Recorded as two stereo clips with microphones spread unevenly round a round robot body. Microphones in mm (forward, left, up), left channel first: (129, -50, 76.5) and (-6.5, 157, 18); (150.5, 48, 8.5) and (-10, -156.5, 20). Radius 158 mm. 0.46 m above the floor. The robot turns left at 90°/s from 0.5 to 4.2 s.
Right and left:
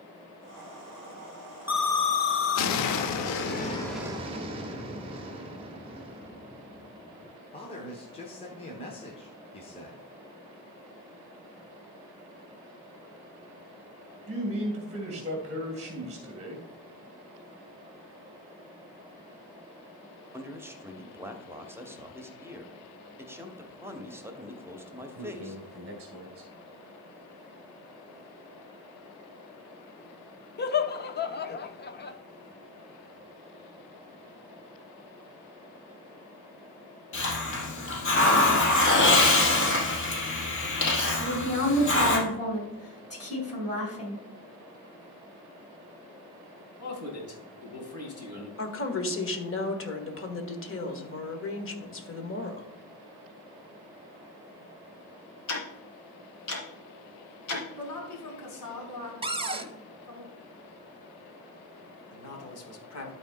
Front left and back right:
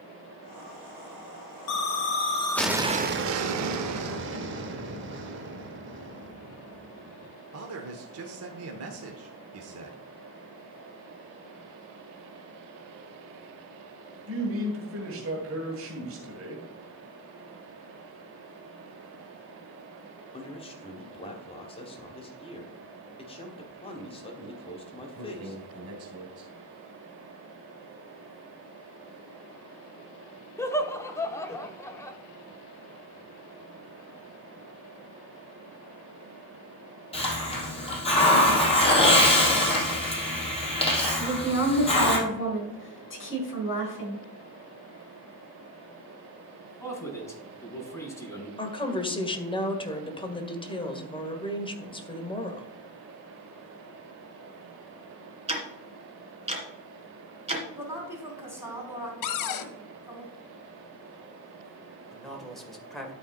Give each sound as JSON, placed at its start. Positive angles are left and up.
{"t": 1.7, "sound": "an explosion", "azimuth_deg": 50, "distance_m": 0.9}
{"t": 7.5, "sound": "a man speaking", "azimuth_deg": -130, "distance_m": 1.1}
{"t": 14.3, "sound": "a man speaking", "azimuth_deg": -175, "distance_m": 2.0}
{"t": 20.3, "sound": "a man speaking", "azimuth_deg": 85, "distance_m": 1.2}
{"t": 25.0, "sound": "a man speaking", "azimuth_deg": -175, "distance_m": 2.5}
{"t": 30.6, "sound": "laughter", "azimuth_deg": -15, "distance_m": 0.8}
{"t": 37.1, "sound": "a hiss", "azimuth_deg": -20, "distance_m": 3.5}
{"t": 41.2, "sound": "a woman speaking", "azimuth_deg": 10, "distance_m": 4.0}
{"t": 46.8, "sound": "a man speaking", "azimuth_deg": -25, "distance_m": 3.5}
{"t": 48.6, "sound": "a woman speaking", "azimuth_deg": -15, "distance_m": 1.7}
{"t": 55.5, "sound": "ticking", "azimuth_deg": -60, "distance_m": 2.5}
{"t": 57.8, "sound": "a woman speaking", "azimuth_deg": -45, "distance_m": 3.5}
{"t": 59.2, "sound": "a cupboard door", "azimuth_deg": 55, "distance_m": 1.1}
{"t": 62.1, "sound": "a man speaking", "azimuth_deg": -35, "distance_m": 2.0}